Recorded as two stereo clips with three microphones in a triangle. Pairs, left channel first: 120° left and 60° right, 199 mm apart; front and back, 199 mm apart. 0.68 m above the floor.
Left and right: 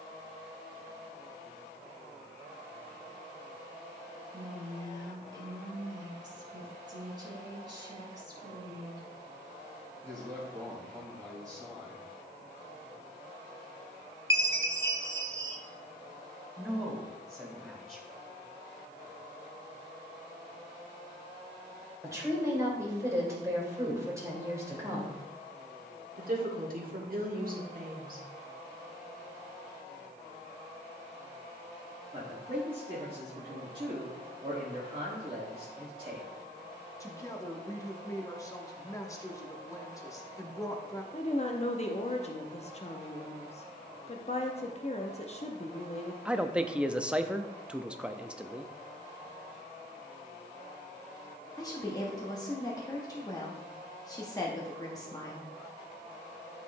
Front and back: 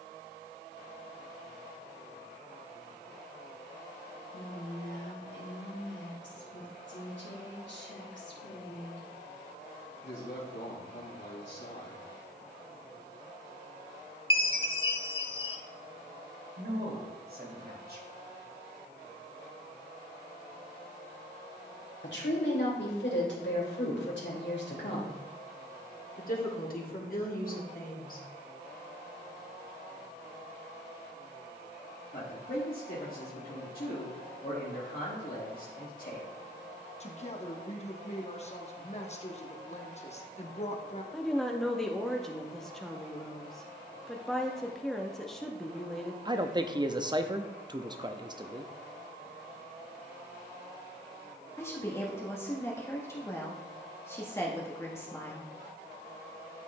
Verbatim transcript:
Coming up in the mix with D J Shakespeare. His left arm hung by his side. No, said the patch. A tree may not be fitted to bear fruit for ten years to come. The difficulty from ill use of names. But the greatest differences between the two were in their hind legs and tail. Together we'd have made ourselves masters of Atlantis and brought back... I do not know the origin of this charming rose, but by its appearance it should be related... I don't think he is a cipher, Toodles cried instantly. I shall be able to assume that character well, she said with a grim smile.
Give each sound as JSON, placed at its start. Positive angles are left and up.
{"t": 4.3, "sound": "a woman speaking", "azimuth_deg": 5, "distance_m": 4.0}
{"t": 10.0, "sound": "a man speaking", "azimuth_deg": 10, "distance_m": 3.5}
{"t": 14.3, "sound": "a chime", "azimuth_deg": -60, "distance_m": 0.8}
{"t": 16.6, "sound": "a woman speaking", "azimuth_deg": -155, "distance_m": 2.5}
{"t": 22.0, "sound": "a woman speaking", "azimuth_deg": 15, "distance_m": 3.0}
{"t": 26.2, "sound": "a woman speaking", "azimuth_deg": -30, "distance_m": 1.8}
{"t": 32.1, "sound": "a man speaking", "azimuth_deg": -5, "distance_m": 1.8}
{"t": 37.0, "sound": "a woman speaking", "azimuth_deg": 50, "distance_m": 0.8}
{"t": 41.1, "sound": "a woman speaking", "azimuth_deg": 85, "distance_m": 0.8}
{"t": 46.2, "sound": "a man speaking", "azimuth_deg": -140, "distance_m": 0.6}
{"t": 51.6, "sound": "a woman speaking", "azimuth_deg": 65, "distance_m": 1.0}